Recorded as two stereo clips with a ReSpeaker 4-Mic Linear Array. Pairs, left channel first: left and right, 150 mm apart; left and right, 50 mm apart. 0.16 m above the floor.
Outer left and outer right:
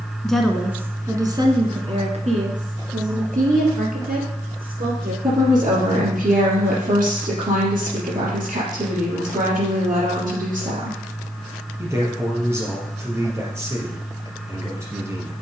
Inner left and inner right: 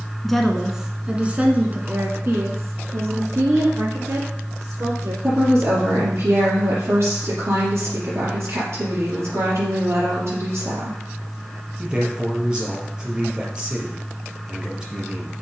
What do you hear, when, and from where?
0.2 s a woman speaking: 5° left (ahead or behind), 1.4 m; by 5.1 s 75° right (ahead or behind), 3.5 m
5.2 s a woman speaking: 60° right (ahead or behind), 5 m
11.8 s a man speaking: 20° right (ahead or behind), 3.5 m